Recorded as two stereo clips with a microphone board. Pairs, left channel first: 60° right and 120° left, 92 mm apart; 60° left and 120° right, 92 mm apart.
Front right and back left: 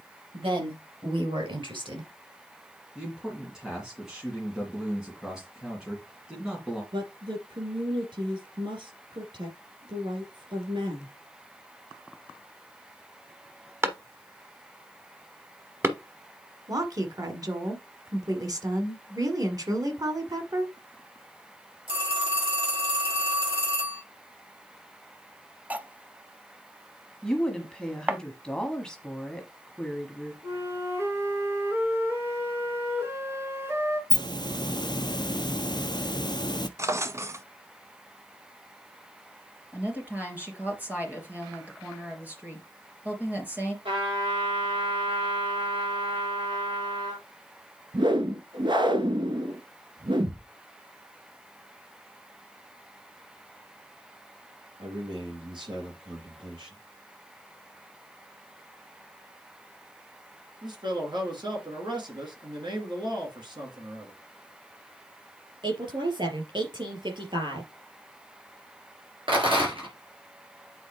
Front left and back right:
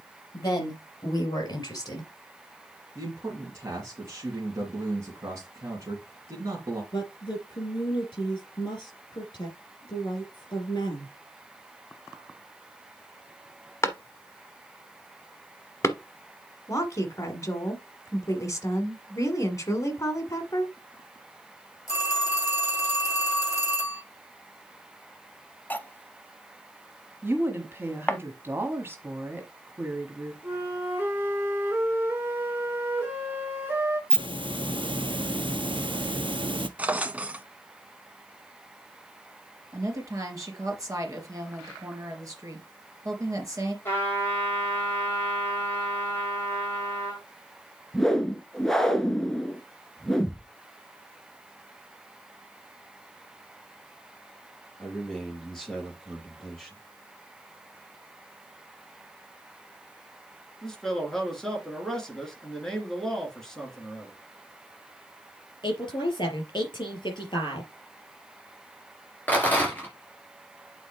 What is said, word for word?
Then we were interested. The important task of shooting doubloons across the counter did not belong. But the communities must protect the rights of man. Walkie, cried Joel, completely stunned. Really and truly, Polly Pepper? You wouldn't pay a hundred dollars for it, queried Ruth. Another time she caught sight of him at the corner of the street, hoping that Saint I remained in silent contemplation. This fellow held us up and arrested us in the name of the law for something or other. April twenty-seventh, eighteen fifty-five.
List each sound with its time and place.
0.3 s a woman speaking: 105° left, 5 m; by 2.1 s 100° left, 2.5 m
3.0 s a man speaking: 160° right, 2.5 m
6.9 s a woman speaking: 95° left, 5 m
13.8 s a clap: 85° left, 1.1 m
16.7 s a woman speaking: 100° left, 1.5 m
21.9 s a phone ringing: 110° left, 6 m
25.7 s cutlery clinking: 80° left, 0.8 m
27.2 s a woman speaking: 130° right, 1.2 m
30.4 s a flute: 175° left, 2.5 m
34.1 s a hiss: 95° right, 0.7 m
36.8 s a drawer: 170° left, 0.7 m
39.7 s a woman speaking: 170° right, 3.5 m
43.9 s a trumpet: 125° left, 7 m
47.9 s a whoosh: 145° left, 0.9 m
54.8 s a man speaking: 145° left, 3.5 m
60.6 s a man speaking: 145° left, 3 m
65.6 s a woman speaking: 90° left, 5 m
69.3 s a rattle: 130° left, 4 m